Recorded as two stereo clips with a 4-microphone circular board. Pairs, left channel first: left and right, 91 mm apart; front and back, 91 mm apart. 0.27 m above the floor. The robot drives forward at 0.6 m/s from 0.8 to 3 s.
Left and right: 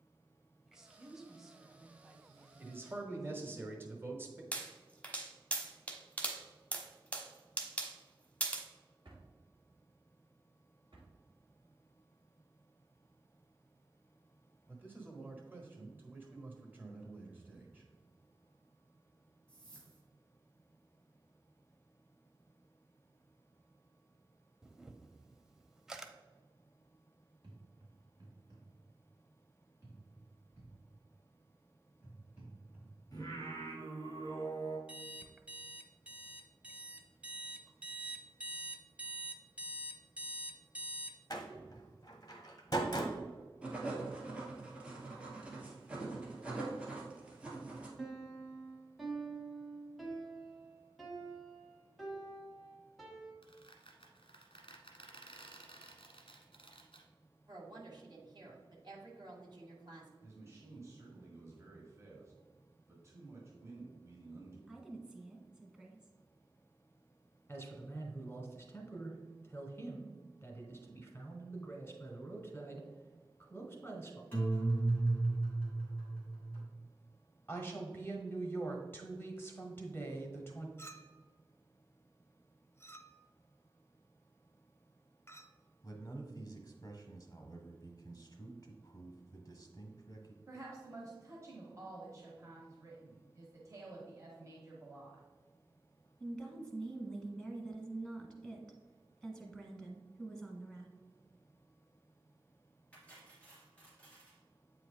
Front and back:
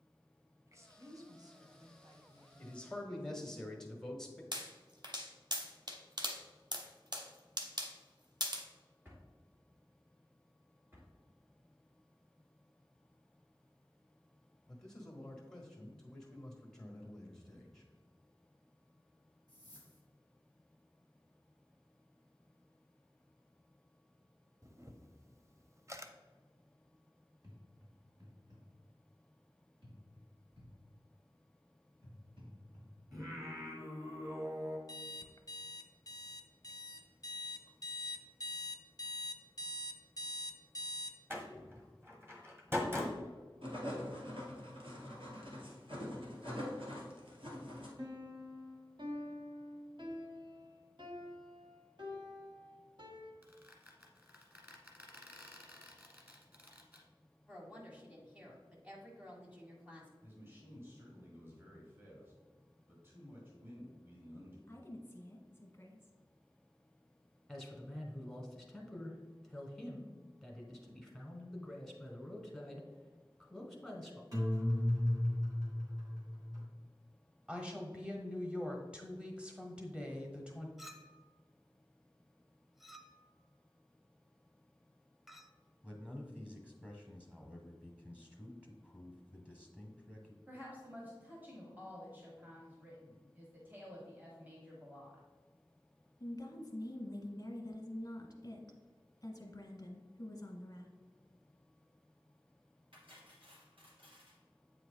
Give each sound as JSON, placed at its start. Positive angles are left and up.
{"t": 0.7, "sound": "a woman speaking", "azimuth_deg": -170, "distance_m": 1.1}
{"t": 2.6, "sound": "a man speaking", "azimuth_deg": -55, "distance_m": 1.2}
{"t": 4.5, "sound": "a pop", "azimuth_deg": 165, "distance_m": 0.9}
{"t": 9.1, "sound": "a drawer", "azimuth_deg": -120, "distance_m": 2.0}
{"t": 14.7, "sound": "a man speaking", "azimuth_deg": -75, "distance_m": 1.5}
{"t": 19.5, "sound": "a whoosh", "azimuth_deg": 165, "distance_m": 2.0}
{"t": 24.6, "sound": "a camera shutter", "azimuth_deg": -170, "distance_m": 0.6}
{"t": 27.4, "sound": "footsteps", "azimuth_deg": -130, "distance_m": 2.5}
{"t": 33.1, "sound": "singing", "azimuth_deg": 135, "distance_m": 1.8}
{"t": 34.9, "sound": "an alarm clock", "azimuth_deg": -20, "distance_m": 0.5}
{"t": 41.3, "sound": "a door slam", "azimuth_deg": 120, "distance_m": 1.2}
{"t": 43.6, "sound": "writing", "azimuth_deg": -165, "distance_m": 1.7}
{"t": 48.0, "sound": "a piano", "azimuth_deg": 180, "distance_m": 1.1}
{"t": 53.4, "sound": "a squeak", "azimuth_deg": 110, "distance_m": 1.2}
{"t": 57.5, "sound": "a woman speaking", "azimuth_deg": -110, "distance_m": 1.8}
{"t": 60.2, "sound": "a man speaking", "azimuth_deg": -130, "distance_m": 1.5}
{"t": 64.7, "sound": "a woman speaking", "azimuth_deg": -15, "distance_m": 1.2}
{"t": 67.5, "sound": "a man speaking", "azimuth_deg": 90, "distance_m": 1.3}
{"t": 74.3, "sound": "a guitar", "azimuth_deg": 150, "distance_m": 2.5}
{"t": 77.5, "sound": "a woman speaking", "azimuth_deg": 115, "distance_m": 1.1}
{"t": 80.8, "sound": "a clink", "azimuth_deg": 95, "distance_m": 0.5}
{"t": 85.8, "sound": "a man speaking", "azimuth_deg": 105, "distance_m": 1.1}
{"t": 90.5, "sound": "a woman speaking", "azimuth_deg": -120, "distance_m": 1.2}
{"t": 96.2, "sound": "a woman speaking", "azimuth_deg": -10, "distance_m": 1.0}
{"t": 102.9, "sound": "cutlery clinking", "azimuth_deg": 165, "distance_m": 3.0}